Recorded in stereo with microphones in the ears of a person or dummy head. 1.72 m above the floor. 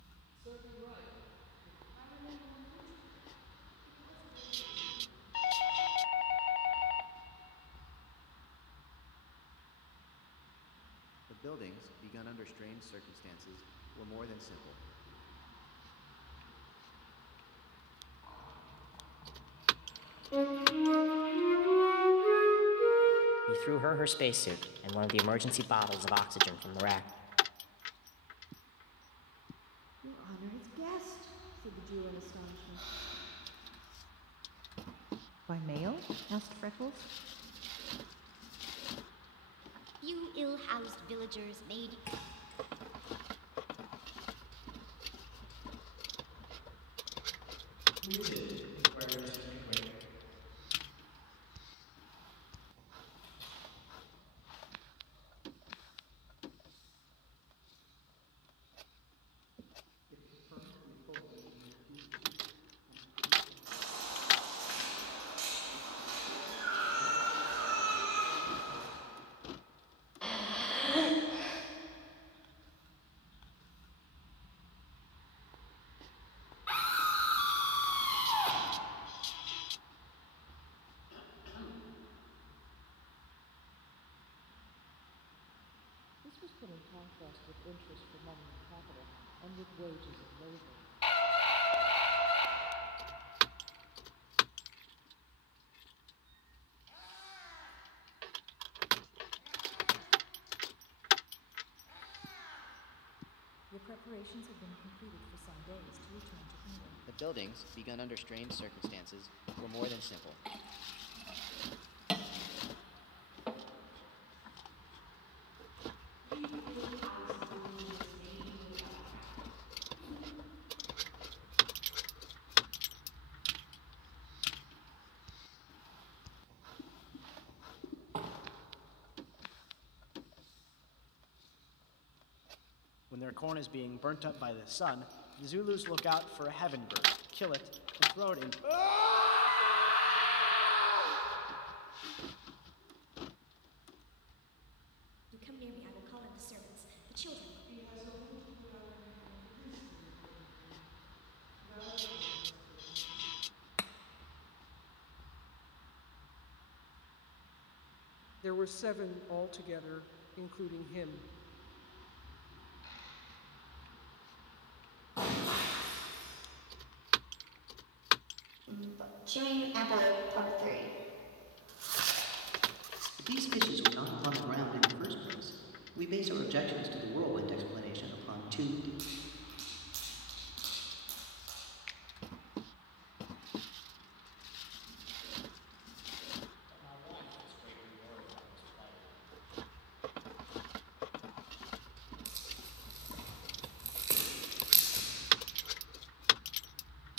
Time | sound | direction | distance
0.3 | a woman speaking | 35° right (ahead or behind) | 3 m
1.9 | a woman speaking | 70° right (ahead or behind) | 5.5 m
5.3 | a doorbell | 65° left (ahead or behind) | 0.5 m
11.3 | a man speaking | 55° left (ahead or behind) | 0.8 m
18.2 | a cupboard door | 20° left (ahead or behind) | 5.5 m
20.3 | a flute | 10° left (ahead or behind) | 6.5 m
23.5 | a man speaking | 45° left (ahead or behind) | 0.5 m
30.0 | a woman speaking | 80° right | 1.1 m
32.7 | breathing | 25° right (ahead or behind) | 5.5 m
35.5 | a woman speaking | 45° right (ahead or behind) | 0.6 m
40.0 | a woman speaking | 60° right (ahead or behind) | 1.1 m
42.1 | a thud | 15° left (ahead or behind) | 3.5 m
48.0 | a man speaking | 80° left | 8 m
53.2 | a microwave | 20° left (ahead or behind) | 8.5 m
60.1 | a man speaking | 80° right | 2.5 m
63.7 | a baby crying | 75° right (ahead or behind) | 6.5 m
70.2 | breathing | 5° left (ahead or behind) | 2 m
76.7 | a scream | 10° left (ahead or behind) | 6 m
81.1 | a cough | 85° left | 4 m
86.2 | a woman speaking | 25° right (ahead or behind) | 1.0 m
91.0 | a scream | 30° left (ahead or behind) | 3.5 m
96.9 | a cat meowing | 15° left (ahead or behind) | 5.5 m
103.7 | a woman speaking | 20° left (ahead or behind) | 1.5 m
107.1 | a man speaking | 45° left (ahead or behind) | 0.6 m
110.5 | a clink | centre (ahead or behind) | 1.6 m
116.2 | a woman speaking | 45° right (ahead or behind) | 8.5 m
119.9 | a whoosh | 5° left (ahead or behind) | 9.5 m
126.8 | boiling | 60° left (ahead or behind) | 1.0 m
128.1 | a door slam | 40° right (ahead or behind) | 1.4 m
133.1 | a man speaking | 65° left (ahead or behind) | 0.8 m
138.6 | a scream | 45° left (ahead or behind) | 1.1 m
145.3 | a woman speaking | 60° right (ahead or behind) | 3.5 m
147.7 | a woman speaking | 45° right (ahead or behind) | 9.5 m
153.8 | chopping | 15° left (ahead or behind) | 0.5 m
158.4 | a woman speaking | 65° left (ahead or behind) | 0.8 m
162.8 | a dropped coin | 20° left (ahead or behind) | 5.5 m
165.2 | breaking glass | 15° left (ahead or behind) | 8 m
168.7 | chewing | 70° right (ahead or behind) | 1.7 m
173.2 | a man speaking | 70° right (ahead or behind) | 3.5 m
179.0 | a pop | 65° right (ahead or behind) | 8.5 m
181.9 | a finger snap | 5° left (ahead or behind) | 0.9 m
186.7 | a man speaking | 25° left (ahead or behind) | 8.5 m
192.2 | tearing paper | 20° right (ahead or behind) | 4 m